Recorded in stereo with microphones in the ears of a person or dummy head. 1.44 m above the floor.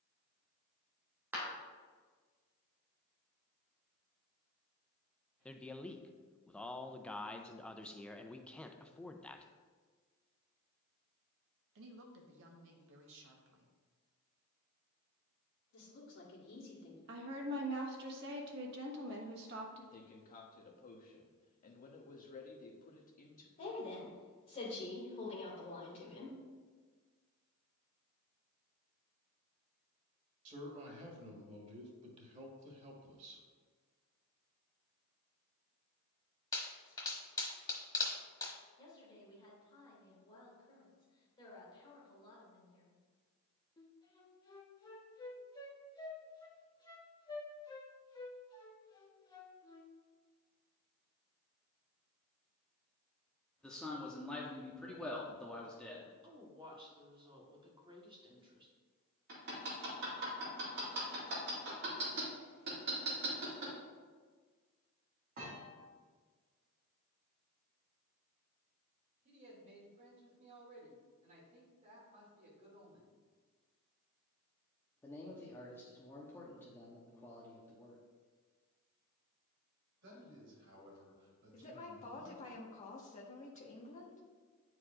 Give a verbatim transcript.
There'd be a leak, with all the guides and others here, and we can't afford that. Then he looked at the young mink very sharply. I heard my master say to a gentleman who stopped to They concocted a potion, and when it was ready they put it into "There, then," said she, holding out the wine to him. Sir, I have no motive but to help the helpless. Yesterday we had pie made of wild currants. There are a powerful lot of them here. The sun was enlivening me pretty well, though I was dead. I will watch the result with the greatest interest. Kitty has made friends with me already, and I think that must be a good omen. The name of the artist is more important to them than the quality of the work. That it is, however, a Is it my delivery fault if I am likely called suddenly to England?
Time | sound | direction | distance
1.3 | a clap | 10° right (ahead or behind) | 2 m
5.5 | a man speaking | 5° left (ahead or behind) | 0.5 m
11.8 | a woman speaking | 70° right (ahead or behind) | 1.0 m
15.7 | a woman speaking | 70° left (ahead or behind) | 1.7 m
17.1 | a woman speaking | 60° right (ahead or behind) | 1.2 m
19.9 | a man speaking | 45° left (ahead or behind) | 0.9 m
23.6 | a woman speaking | 40° left (ahead or behind) | 2.5 m
30.4 | a man speaking | 35° right (ahead or behind) | 1.4 m
36.5 | a pop | 15° left (ahead or behind) | 1.3 m
38.8 | a woman speaking | 25° left (ahead or behind) | 2.5 m
43.8 | a flute | 25° left (ahead or behind) | 1.0 m
53.6 | a man speaking | 5° left (ahead or behind) | 0.8 m
56.2 | a woman speaking | 20° right (ahead or behind) | 1.4 m
59.3 | hammering | 55° right (ahead or behind) | 2 m
65.4 | a thud | 45° right (ahead or behind) | 2.5 m
69.2 | a man speaking | 40° right (ahead or behind) | 2.5 m
75.0 | a man speaking | 15° left (ahead or behind) | 0.9 m
80.0 | a man speaking | 60° right (ahead or behind) | 2.5 m
81.5 | a woman speaking | 40° left (ahead or behind) | 1.1 m